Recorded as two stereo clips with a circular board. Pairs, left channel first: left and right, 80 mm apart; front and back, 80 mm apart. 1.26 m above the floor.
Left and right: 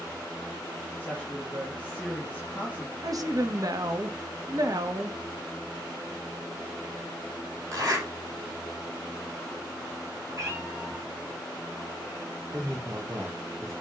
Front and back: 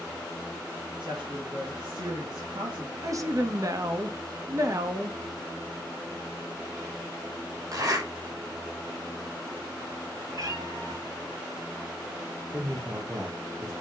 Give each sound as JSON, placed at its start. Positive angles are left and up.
{"t": 1.0, "sound": "a woman speaking", "azimuth_deg": 170, "distance_m": 2.5}
{"t": 3.0, "sound": "a woman speaking", "azimuth_deg": -135, "distance_m": 1.2}
{"t": 7.7, "sound": "a zipper", "azimuth_deg": -140, "distance_m": 4.0}
{"t": 10.3, "sound": "a cat meowing", "azimuth_deg": -140, "distance_m": 4.5}
{"t": 12.5, "sound": "a man speaking", "azimuth_deg": -135, "distance_m": 1.6}